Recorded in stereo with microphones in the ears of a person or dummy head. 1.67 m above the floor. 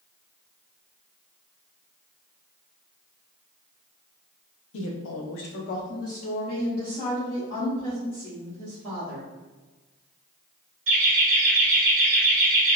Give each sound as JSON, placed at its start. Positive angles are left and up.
{"t": 4.7, "sound": "a woman speaking", "side_deg": 80, "distance_m": 0.8}
{"t": 10.9, "sound": "laughter", "side_deg": -80, "distance_m": 1.8}